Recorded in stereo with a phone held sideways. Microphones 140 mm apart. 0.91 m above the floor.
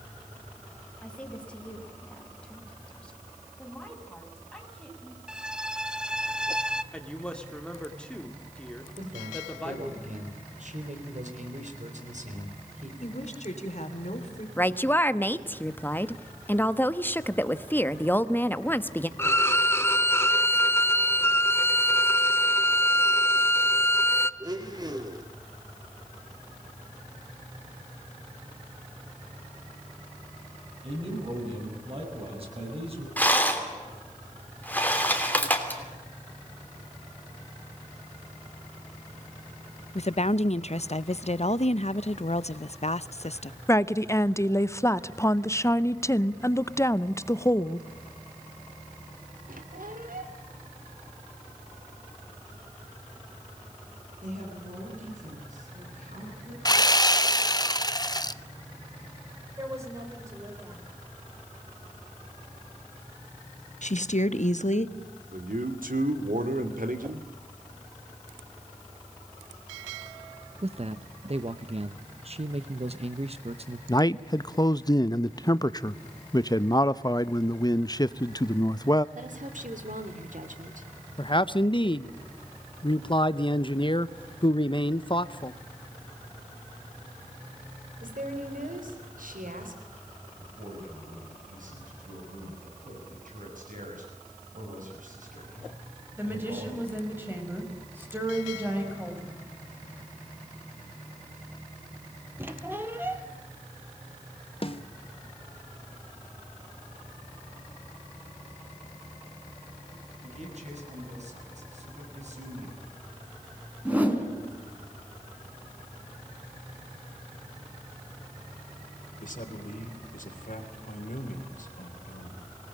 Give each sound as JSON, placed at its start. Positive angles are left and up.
{"t": 1.0, "sound": "a woman speaking", "side_deg": 10, "distance_m": 4.5}
{"t": 3.6, "sound": "a woman speaking", "side_deg": 5, "distance_m": 6.0}
{"t": 5.3, "sound": "a violin", "side_deg": -5, "distance_m": 0.6}
{"t": 6.9, "sound": "a woman speaking", "side_deg": 5, "distance_m": 3.0}
{"t": 9.0, "sound": "a man speaking", "side_deg": -60, "distance_m": 4.5}
{"t": 13.0, "sound": "a woman speaking", "side_deg": 55, "distance_m": 4.0}
{"t": 14.6, "sound": "a woman speaking", "side_deg": 15, "distance_m": 1.0}
{"t": 19.2, "sound": "a violin", "side_deg": 15, "distance_m": 0.9}
{"t": 24.4, "sound": "a blender", "side_deg": -30, "distance_m": 2.0}
{"t": 30.8, "sound": "a man speaking", "side_deg": -45, "distance_m": 7.5}
{"t": 33.2, "sound": "a rattle", "side_deg": 10, "distance_m": 3.0}
{"t": 40.0, "sound": "a woman speaking", "side_deg": 50, "distance_m": 0.5}
{"t": 43.7, "sound": "a woman speaking", "side_deg": 20, "distance_m": 0.6}
{"t": 49.5, "sound": "a squeak", "side_deg": -80, "distance_m": 2.0}
{"t": 54.2, "sound": "a woman speaking", "side_deg": -65, "distance_m": 9.0}
{"t": 56.6, "sound": "sawing", "side_deg": 30, "distance_m": 0.7}
{"t": 59.6, "sound": "a woman speaking", "side_deg": -20, "distance_m": 4.5}
{"t": 63.8, "sound": "a woman speaking", "side_deg": 60, "distance_m": 1.1}
{"t": 65.3, "sound": "a man speaking", "side_deg": -80, "distance_m": 2.5}
{"t": 70.6, "sound": "a man speaking", "side_deg": -45, "distance_m": 0.8}
{"t": 73.9, "sound": "a man speaking", "side_deg": 30, "distance_m": 0.5}
{"t": 79.2, "sound": "a woman speaking", "side_deg": -65, "distance_m": 2.0}
{"t": 81.2, "sound": "a man speaking", "side_deg": 35, "distance_m": 0.7}
{"t": 88.0, "sound": "a woman speaking", "side_deg": -75, "distance_m": 4.0}
{"t": 90.4, "sound": "a man speaking", "side_deg": -70, "distance_m": 6.0}
{"t": 96.2, "sound": "a woman speaking", "side_deg": -15, "distance_m": 5.0}
{"t": 102.4, "sound": "a squeak", "side_deg": -15, "distance_m": 2.0}
{"t": 104.6, "sound": "a snare drum", "side_deg": 40, "distance_m": 1.0}
{"t": 110.2, "sound": "a man speaking", "side_deg": -55, "distance_m": 7.0}
{"t": 113.8, "sound": "a whoosh", "side_deg": -10, "distance_m": 4.5}
{"t": 119.2, "sound": "a man speaking", "side_deg": 65, "distance_m": 3.5}